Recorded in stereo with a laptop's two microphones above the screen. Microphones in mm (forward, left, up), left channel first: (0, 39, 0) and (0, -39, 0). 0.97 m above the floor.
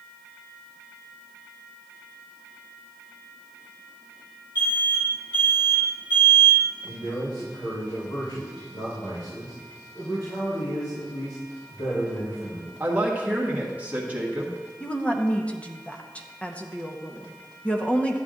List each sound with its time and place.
4.5 s an alarm: 60° left (ahead or behind), 4 m
6.8 s a man speaking: 70° left (ahead or behind), 4 m
12.8 s a woman speaking: 20° right (ahead or behind), 1.3 m
14.8 s a woman speaking: 15° left (ahead or behind), 0.9 m